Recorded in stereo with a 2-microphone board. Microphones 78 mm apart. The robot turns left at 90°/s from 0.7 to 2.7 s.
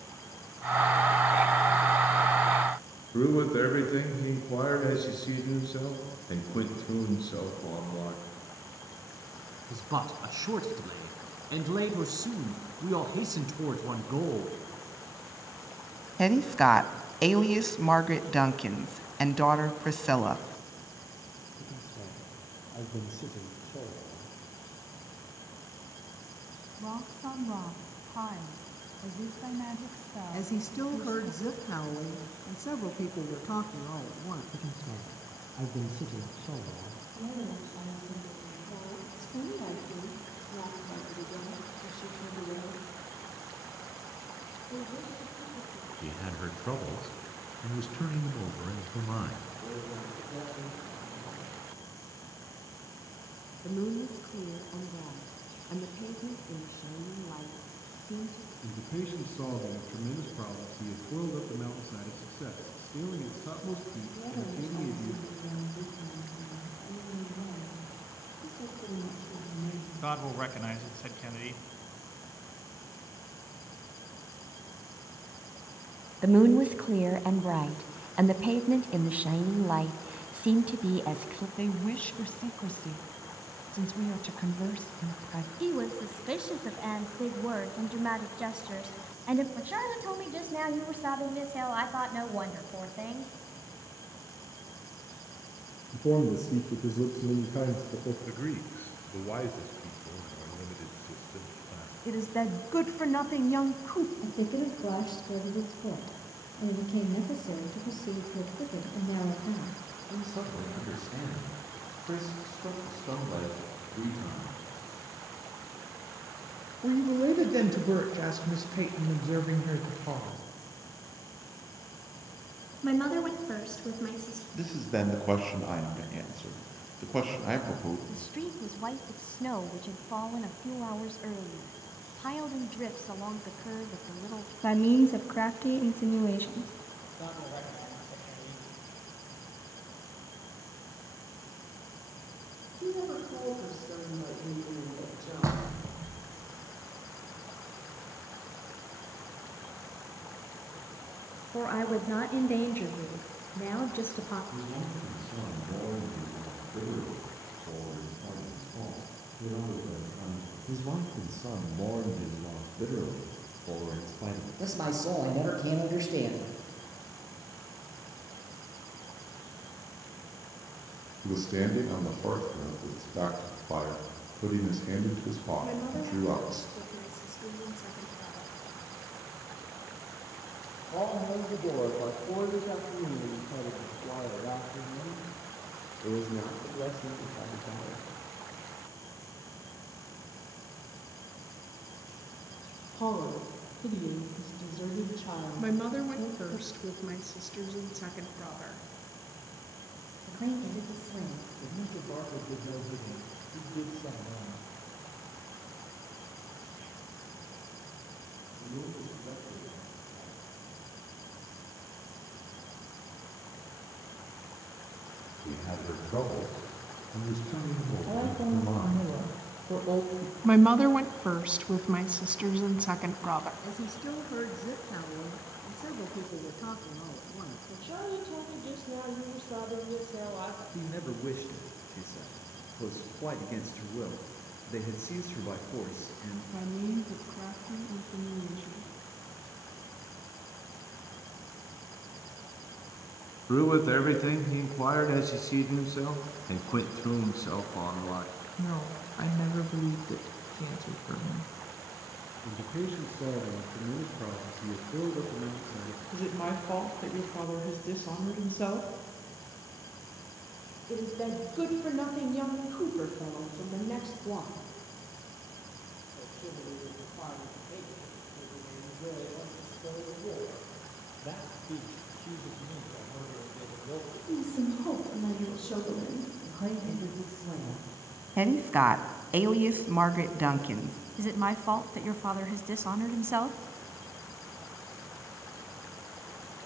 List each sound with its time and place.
3.1 s a man speaking: 60° left (ahead or behind), 3.5 m
9.7 s a man speaking: 55° right (ahead or behind), 1.9 m
16.2 s a woman speaking: 5° left (ahead or behind), 1.0 m
21.6 s a man speaking: 40° left (ahead or behind), 3.5 m
26.8 s a woman speaking: 30° right (ahead or behind), 1.5 m
30.3 s a woman speaking: 40° left (ahead or behind), 1.7 m
34.5 s a man speaking: 15° right (ahead or behind), 1.9 m
37.1 s a woman speaking: 40° right (ahead or behind), 9 m
38.7 s a woman speaking: 70° left (ahead or behind), 8 m
44.7 s a woman speaking: 20° left (ahead or behind), 7 m
46.0 s a man speaking: 5° left (ahead or behind), 2 m
49.6 s a man speaking: 15° right (ahead or behind), 8 m
53.6 s a woman speaking: 40° left (ahead or behind), 1.7 m
58.6 s a man speaking: 25° left (ahead or behind), 2 m
64.1 s a woman speaking: 65° left (ahead or behind), 7.5 m
70.0 s a man speaking: 15° left (ahead or behind), 1.6 m
76.2 s a woman speaking: 20° right (ahead or behind), 1.0 m
81.6 s a woman speaking: 20° left (ahead or behind), 1.2 m
85.6 s a woman speaking: 15° right (ahead or behind), 1.0 m
89.5 s a woman speaking: 20° right (ahead or behind), 1.7 m
95.9 s a man speaking: 40° left (ahead or behind), 2.5 m
98.2 s a man speaking: 25° left (ahead or behind), 2.5 m
102.0 s a woman speaking: 35° left (ahead or behind), 1.4 m
104.2 s a woman speaking: 65° left (ahead or behind), 3.5 m
110.1 s a man speaking: 50° right (ahead or behind), 8 m
116.8 s a woman speaking: 55° right (ahead or behind), 3.5 m
122.8 s a woman speaking: 10° left (ahead or behind), 2.5 m
124.5 s a man speaking: centre (ahead or behind), 4 m
128.1 s a woman speaking: 15° left (ahead or behind), 1.2 m
134.6 s a woman speaking: 25° left (ahead or behind), 1.1 m
137.2 s a man speaking: 65° left (ahead or behind), 7.5 m
142.8 s a woman speaking: 50° right (ahead or behind), 9 m
145.4 s knocking: 45° right (ahead or behind), 4 m
151.5 s a woman speaking: 30° left (ahead or behind), 3 m
154.5 s a man speaking: 80° right, 6.5 m
160.7 s a man speaking: 40° right (ahead or behind), 4 m
164.6 s a man speaking: 50° right (ahead or behind), 5 m
171.2 s a man speaking: 55° right (ahead or behind), 4.5 m
175.6 s a woman speaking: 35° left (ahead or behind), 4 m
180.9 s a man speaking: 80° left, 7 m
186.0 s a man speaking: 40° left (ahead or behind), 5.5 m
192.8 s a woman speaking: 75° left (ahead or behind), 8 m
195.6 s a woman speaking: centre (ahead or behind), 3 m
200.3 s a woman speaking: 50° right (ahead or behind), 4.5 m
201.6 s a man speaking: 75° left (ahead or behind), 5.5 m
208.6 s a man speaking: 65° right (ahead or behind), 9 m
215.4 s a man speaking: 60° left (ahead or behind), 6.5 m
218.1 s a woman speaking: 75° right (ahead or behind), 4.5 m
220.4 s a woman speaking: 15° right (ahead or behind), 1.3 m
223.6 s a woman speaking: 55° left (ahead or behind), 2.5 m
227.7 s a woman speaking: 75° right (ahead or behind), 4.5 m
230.7 s a man speaking: 35° left (ahead or behind), 3.5 m
236.5 s a woman speaking: 20° right (ahead or behind), 2 m
243.5 s a man speaking: 50° left (ahead or behind), 2.5 m
248.6 s a woman speaking: 55° left (ahead or behind), 1.8 m
252.4 s a man speaking: 25° right (ahead or behind), 2.5 m
256.1 s a woman speaking: 20° left (ahead or behind), 4.5 m
260.9 s a woman speaking: 5° left (ahead or behind), 6 m
266.2 s a man speaking: 25° left (ahead or behind), 6 m
271.2 s a man speaking: 20° left (ahead or behind), 6 m
274.1 s a woman speaking: 10° left (ahead or behind), 6.5 m
276.4 s a woman speaking: 30° right (ahead or behind), 6.5 m
278.4 s a woman speaking: 25° right (ahead or behind), 1.5 m
281.2 s a woman speaking: 30° right (ahead or behind), 1.2 m